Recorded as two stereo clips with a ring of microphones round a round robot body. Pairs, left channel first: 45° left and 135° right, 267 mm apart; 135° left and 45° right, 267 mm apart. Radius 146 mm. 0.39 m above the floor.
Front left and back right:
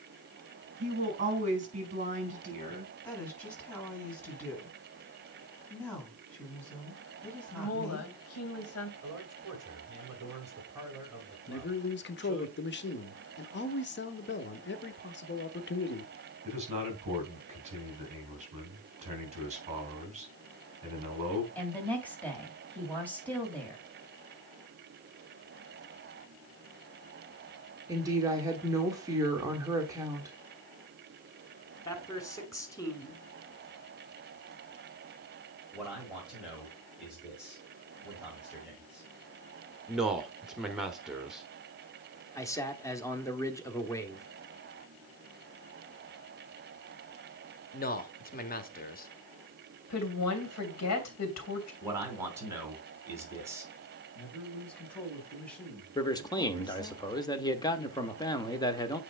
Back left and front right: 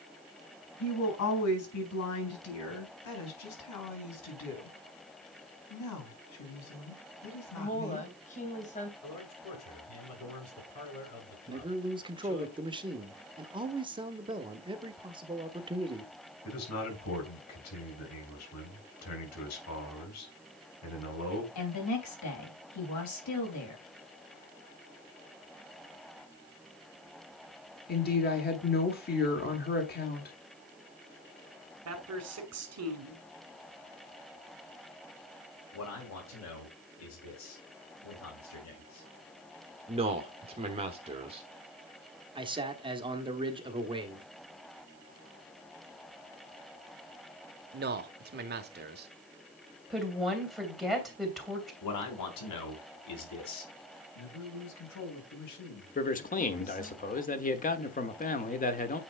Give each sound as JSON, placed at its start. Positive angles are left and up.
{"t": 0.8, "sound": "a woman speaking", "azimuth_deg": 160, "distance_m": 5.0}
{"t": 3.0, "sound": "a woman speaking", "azimuth_deg": 130, "distance_m": 4.0}
{"t": 7.5, "sound": "a woman speaking", "azimuth_deg": 75, "distance_m": 2.5}
{"t": 9.0, "sound": "a man speaking", "azimuth_deg": 145, "distance_m": 6.0}
{"t": 11.5, "sound": "a man speaking", "azimuth_deg": 20, "distance_m": 1.0}
{"t": 16.4, "sound": "a man speaking", "azimuth_deg": 160, "distance_m": 4.0}
{"t": 21.6, "sound": "a woman speaking", "azimuth_deg": 130, "distance_m": 3.0}
{"t": 27.9, "sound": "a woman speaking", "azimuth_deg": 155, "distance_m": 1.3}
{"t": 31.9, "sound": "a man speaking", "azimuth_deg": -30, "distance_m": 2.5}
{"t": 35.7, "sound": "a man speaking", "azimuth_deg": 140, "distance_m": 2.0}
{"t": 39.9, "sound": "a man speaking", "azimuth_deg": -50, "distance_m": 1.1}
{"t": 42.4, "sound": "a man speaking", "azimuth_deg": -15, "distance_m": 1.2}
{"t": 47.7, "sound": "a man speaking", "azimuth_deg": -5, "distance_m": 1.2}
{"t": 49.9, "sound": "a woman speaking", "azimuth_deg": 45, "distance_m": 3.0}
{"t": 51.8, "sound": "a man speaking", "azimuth_deg": 145, "distance_m": 3.0}
{"t": 54.1, "sound": "a man speaking", "azimuth_deg": 130, "distance_m": 2.5}
{"t": 56.0, "sound": "a man speaking", "azimuth_deg": 110, "distance_m": 1.1}